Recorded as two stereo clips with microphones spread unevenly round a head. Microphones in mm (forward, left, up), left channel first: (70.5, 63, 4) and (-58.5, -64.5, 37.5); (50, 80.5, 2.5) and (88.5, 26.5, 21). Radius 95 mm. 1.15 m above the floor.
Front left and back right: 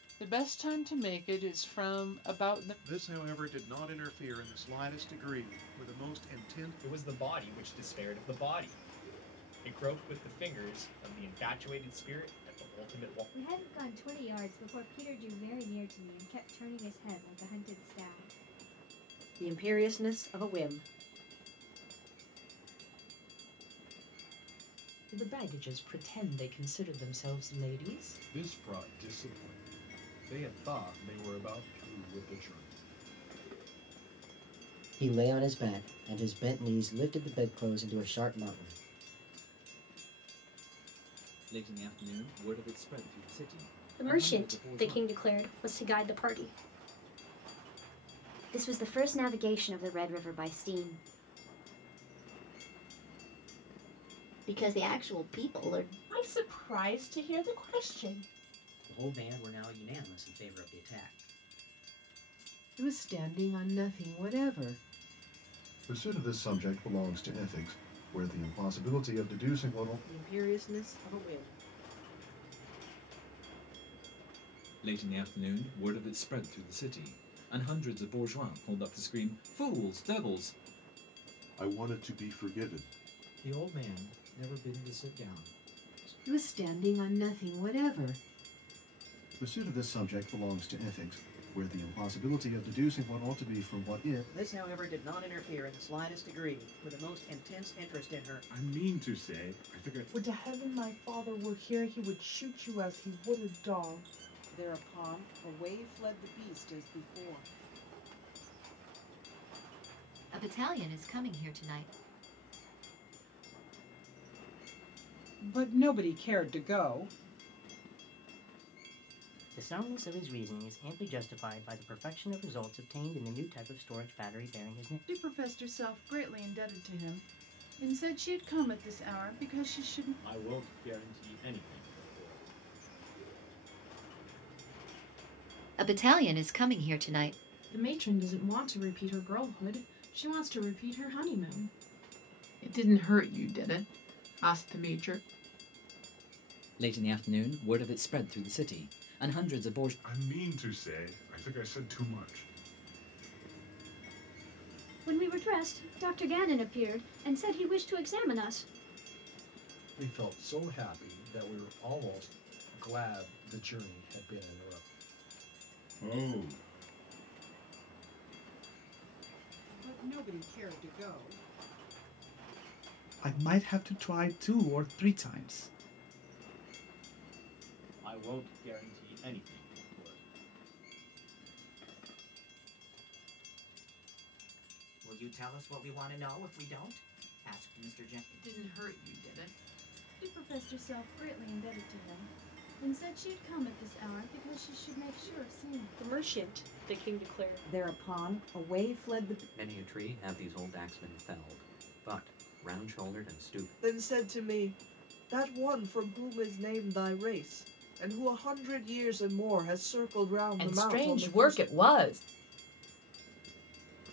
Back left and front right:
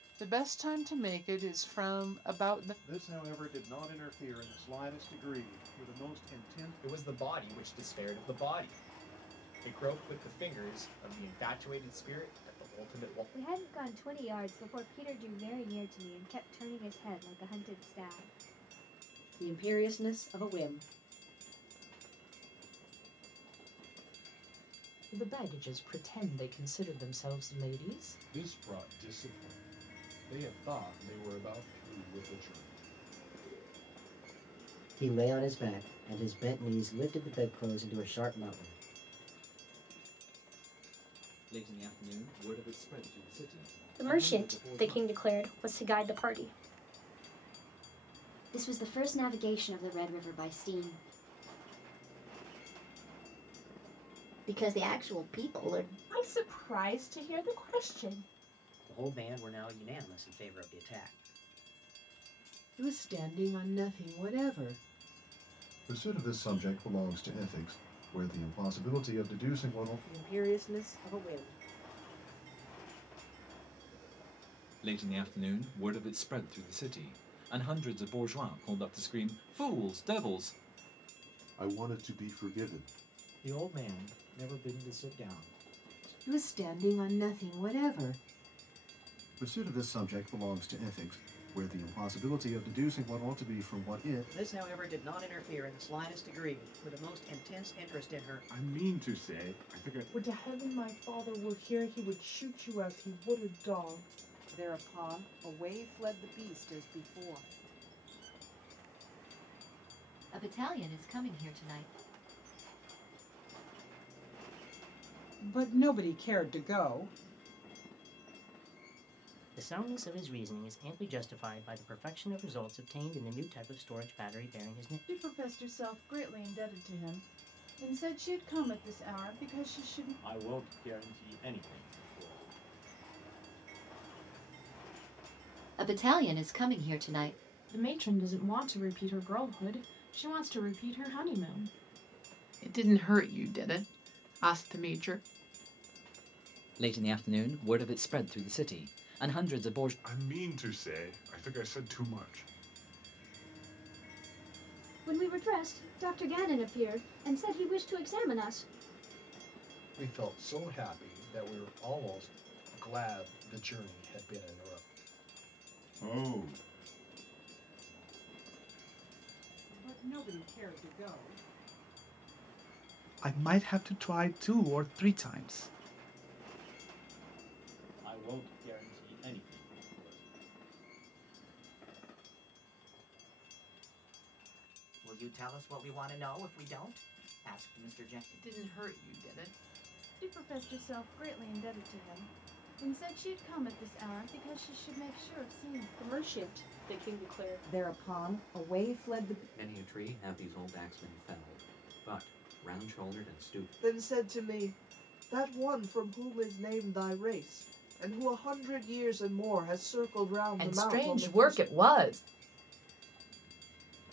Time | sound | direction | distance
0.2 | a woman speaking | 10° right | 0.6 m
2.8 | a man speaking | 165° right | 0.6 m
6.8 | a man speaking | 100° left | 1.1 m
13.3 | a woman speaking | 55° left | 0.7 m
19.4 | a woman speaking | 140° left | 0.7 m
25.1 | a woman speaking | 95° left | 1.0 m
28.3 | a man speaking | 45° right | 0.9 m
35.0 | a man speaking | 160° left | 0.7 m
41.5 | a man speaking | 170° left | 0.7 m
44.0 | a woman speaking | 10° left | 1.0 m
48.5 | a woman speaking | 145° left | 0.7 m
54.5 | a woman speaking | 10° right | 0.8 m
56.1 | a woman speaking | 105° left | 1.2 m
58.9 | a man speaking | 60° left | 1.3 m
62.8 | a woman speaking | 40° right | 0.7 m
65.9 | a man speaking | 110° left | 1.0 m
70.1 | a woman speaking | 70° left | 0.9 m
74.8 | a man speaking | 30° left | 0.9 m
81.6 | a man speaking | 20° right | 0.6 m
83.4 | a man speaking | 75° left | 1.6 m
86.3 | a woman speaking | 85° left | 1.6 m
89.4 | a man speaking | straight ahead | 1.3 m
94.3 | a man speaking | 80° left | 0.7 m
98.5 | a man speaking | 15° left | 1.7 m
100.1 | a woman speaking | 150° left | 1.1 m
104.5 | a woman speaking | 10° left | 0.8 m
110.3 | a woman speaking | 145° right | 0.8 m
115.4 | a woman speaking | 110° left | 0.7 m
119.6 | a man speaking | 70° left | 0.6 m
125.1 | a woman speaking | 115° right | 0.7 m
130.2 | a man speaking | 65° left | 1.7 m
135.8 | a woman speaking | 85° right | 0.5 m
137.7 | a woman speaking | 70° left | 1.8 m
142.6 | a woman speaking | 40° left | 1.0 m
146.8 | a man speaking | 65° left | 0.6 m
150.0 | a man speaking | 30° left | 1.4 m
155.1 | a woman speaking | 80° right | 0.7 m
160.0 | a man speaking | 50° left | 1.2 m
166.0 | a man speaking | 75° left | 1.7 m
169.7 | a woman speaking | 165° left | 1.0 m
173.2 | a man speaking | 60° left | 0.5 m
178.0 | a man speaking | 50° right | 0.9 m
185.0 | a man speaking | 65° left | 1.6 m
188.3 | a woman speaking | 65° left | 1.5 m
190.2 | a woman speaking | 65° left | 1.2 m
196.0 | a woman speaking | 120° right | 0.6 m
197.7 | a woman speaking | 110° left | 0.5 m
199.6 | a man speaking | 140° left | 0.9 m
203.8 | a woman speaking | 75° right | 0.8 m
210.6 | a woman speaking | 15° right | 0.9 m